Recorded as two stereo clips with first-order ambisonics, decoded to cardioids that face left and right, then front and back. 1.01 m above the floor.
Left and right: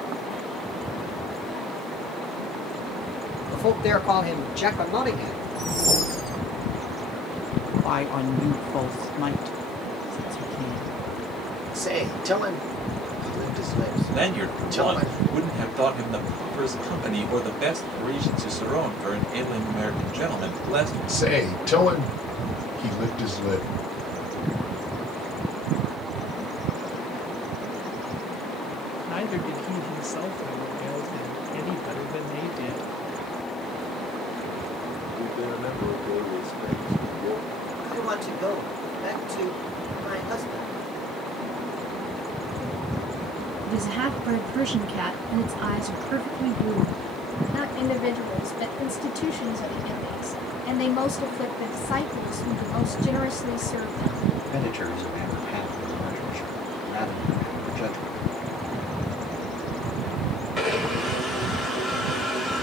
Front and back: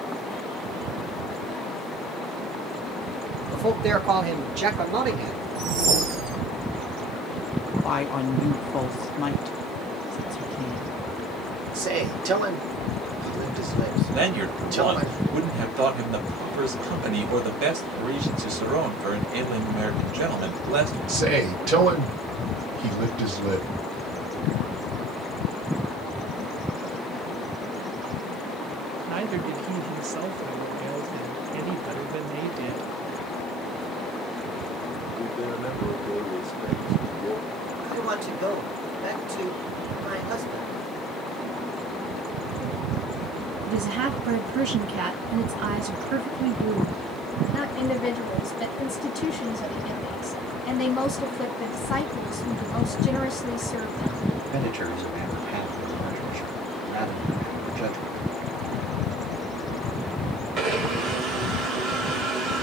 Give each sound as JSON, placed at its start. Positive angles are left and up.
{"t": 3.5, "sound": "a man speaking", "azimuth_deg": 90, "distance_m": 0.5}
{"t": 5.5, "sound": "a whoosh", "azimuth_deg": -170, "distance_m": 1.8}
{"t": 7.8, "sound": "a woman speaking", "azimuth_deg": 55, "distance_m": 0.5}
{"t": 11.7, "sound": "a man speaking", "azimuth_deg": -165, "distance_m": 1.5}
{"t": 14.1, "sound": "a man speaking", "azimuth_deg": -155, "distance_m": 1.7}
{"t": 21.1, "sound": "a man speaking", "azimuth_deg": 140, "distance_m": 1.6}
{"t": 29.1, "sound": "a woman speaking", "azimuth_deg": 150, "distance_m": 0.6}
{"t": 35.2, "sound": "a man speaking", "azimuth_deg": 75, "distance_m": 1.0}
{"t": 37.8, "sound": "a man speaking", "azimuth_deg": 165, "distance_m": 2.0}
{"t": 43.7, "sound": "a woman speaking", "azimuth_deg": -145, "distance_m": 1.8}
{"t": 47.5, "sound": "a woman speaking", "azimuth_deg": 70, "distance_m": 1.3}
{"t": 54.5, "sound": "a man speaking", "azimuth_deg": 140, "distance_m": 1.6}
{"t": 60.6, "sound": "a blender", "azimuth_deg": 175, "distance_m": 0.8}